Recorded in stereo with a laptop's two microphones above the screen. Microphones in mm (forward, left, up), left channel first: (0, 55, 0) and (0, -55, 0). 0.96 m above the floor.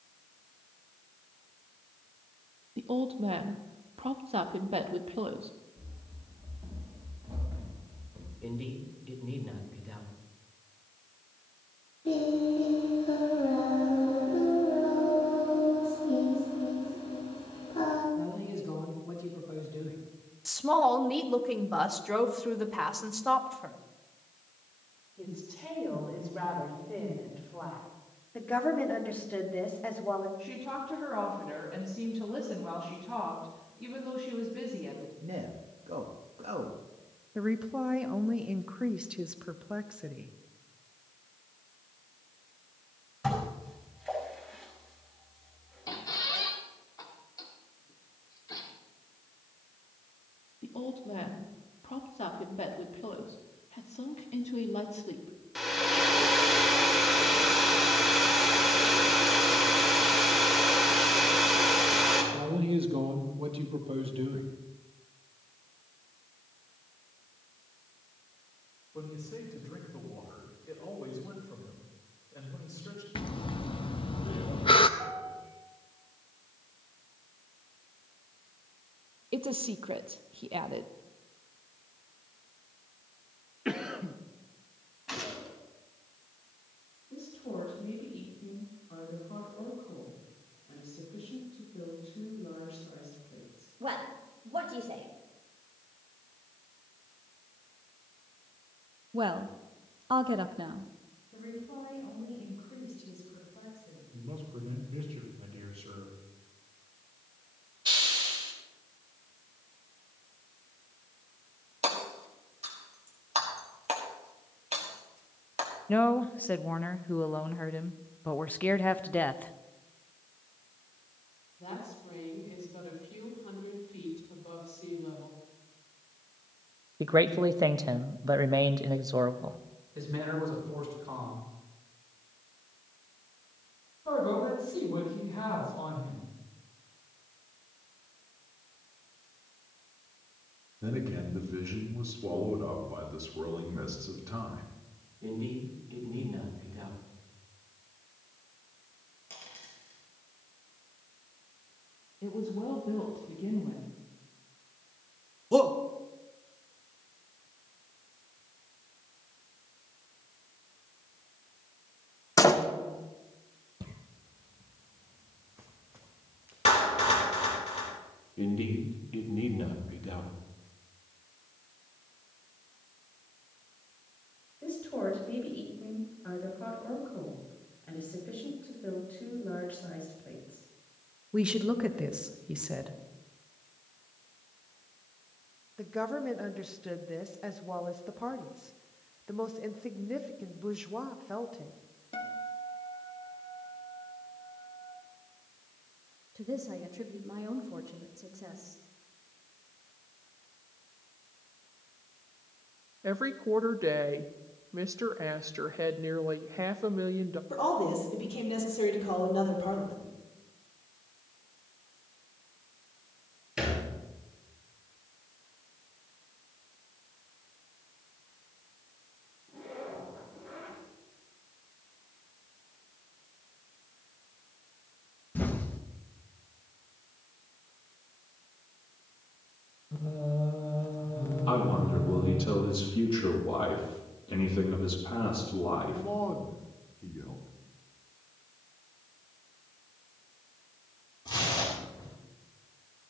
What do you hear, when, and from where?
2.8 s a woman speaking: 60° right (ahead or behind), 0.9 m
5.8 s running footsteps: 25° right (ahead or behind), 5 m
8.4 s a man speaking: centre (ahead or behind), 3.5 m
12.1 s singing: 70° left (ahead or behind), 3 m
18.1 s a man speaking: 30° left (ahead or behind), 3 m
20.4 s a woman speaking: centre (ahead or behind), 1.4 m
25.2 s a woman speaking: 5° left (ahead or behind), 3.5 m
28.4 s a woman speaking: 15° left (ahead or behind), 2.0 m
30.4 s a woman speaking: 5° right (ahead or behind), 2 m
35.2 s a man speaking: 80° right, 0.9 m
37.4 s a woman speaking: 10° right (ahead or behind), 0.6 m
43.2 s dishes clattering: 5° left (ahead or behind), 4.5 m
45.9 s a squeak: 35° left (ahead or behind), 1.8 m
50.6 s a woman speaking: 85° left, 1.4 m
55.5 s a hair dryer: centre (ahead or behind), 2.5 m
62.3 s a man speaking: 55° right (ahead or behind), 1.3 m
68.9 s a man speaking: 35° left (ahead or behind), 3.5 m
73.2 s breathing: 50° left (ahead or behind), 0.6 m
75.0 s a piano: 20° right (ahead or behind), 7 m
79.3 s a woman speaking: 55° right (ahead or behind), 0.6 m
83.7 s a cough: 5° right (ahead or behind), 1.3 m
85.1 s a gunshot: centre (ahead or behind), 1.9 m
87.1 s a woman speaking: 65° left (ahead or behind), 7 m
93.8 s a woman speaking: 60° right (ahead or behind), 3 m
99.1 s a woman speaking: 45° right (ahead or behind), 0.6 m
101.3 s a woman speaking: 75° left (ahead or behind), 8 m
104.1 s a man speaking: 65° right (ahead or behind), 3 m
107.8 s a hiss: 45° right (ahead or behind), 3 m
111.8 s hammering: 80° right, 1.6 m
115.9 s a woman speaking: 15° left (ahead or behind), 0.6 m
121.6 s a woman speaking: 80° left, 6 m
127.0 s a man speaking: 35° right (ahead or behind), 0.6 m
129.9 s a man speaking: 30° right (ahead or behind), 7 m
134.1 s a man speaking: 40° left (ahead or behind), 8 m
140.8 s a man speaking: 30° right (ahead or behind), 3 m
145.2 s a man speaking: 30° right (ahead or behind), 6.5 m
149.3 s a dropped coin: 20° left (ahead or behind), 5 m
152.2 s a woman speaking: 60° left (ahead or behind), 1.7 m
155.5 s a shout: centre (ahead or behind), 0.7 m
162.4 s a door slam: 30° left (ahead or behind), 0.6 m
163.8 s footsteps: 35° right (ahead or behind), 1.5 m; by 166.6 s 20° right (ahead or behind), 3 m
166.7 s a clap: 75° left (ahead or behind), 3 m
168.4 s a man speaking: 60° left (ahead or behind), 1.5 m
174.6 s a woman speaking: 15° left (ahead or behind), 6.5 m
181.3 s a woman speaking: 10° right (ahead or behind), 0.8 m
185.8 s a woman speaking: 5° right (ahead or behind), 1.2 m
192.1 s a guitar: 55° left (ahead or behind), 1.8 m
196.3 s a woman speaking: 30° right (ahead or behind), 1.1 m
203.0 s a woman speaking: 30° right (ahead or behind), 0.7 m
207.5 s a woman speaking: 65° left (ahead or behind), 2.5 m
213.6 s a thud: 5° right (ahead or behind), 6.5 m
219.5 s a zipper: 5° left (ahead or behind), 6 m
225.3 s an explosion: 15° left (ahead or behind), 0.9 m
229.9 s singing: 20° left (ahead or behind), 1.1 m
231.5 s a man speaking: 50° left (ahead or behind), 1.8 m
235.9 s a man speaking: 20° left (ahead or behind), 1.9 m
241.2 s tearing paper: 40° left (ahead or behind), 3 m